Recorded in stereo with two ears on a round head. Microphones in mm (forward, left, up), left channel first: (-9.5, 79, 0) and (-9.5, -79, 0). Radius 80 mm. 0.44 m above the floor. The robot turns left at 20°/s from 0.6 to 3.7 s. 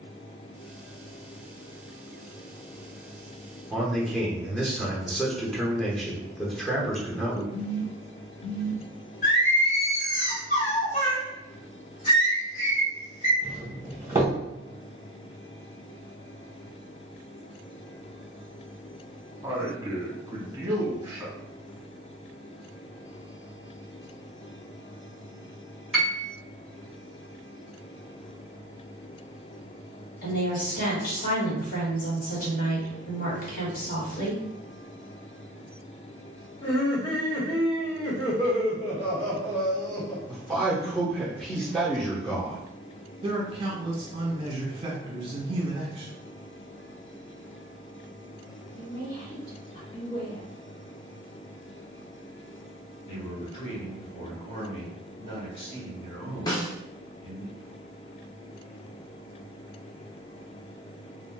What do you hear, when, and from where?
3.7 s a man speaking: 5° left (ahead or behind), 0.8 m
7.5 s a phone buzzing: 40° left (ahead or behind), 0.9 m
9.2 s singing: 40° left (ahead or behind), 1.2 m
13.4 s a doorbell: 20° right (ahead or behind), 1.1 m
19.4 s a man speaking: 20° right (ahead or behind), 1.1 m
25.9 s a piano: centre (ahead or behind), 1.7 m
30.2 s a woman speaking: 50° left (ahead or behind), 1.4 m
36.6 s laughter: 25° left (ahead or behind), 1.4 m
40.3 s a man speaking: centre (ahead or behind), 0.9 m
43.2 s a man speaking: 30° right (ahead or behind), 0.9 m
48.7 s a woman speaking: 25° left (ahead or behind), 1.8 m
53.1 s a man speaking: 30° left (ahead or behind), 1.2 m
56.5 s a snare drum: 20° left (ahead or behind), 0.6 m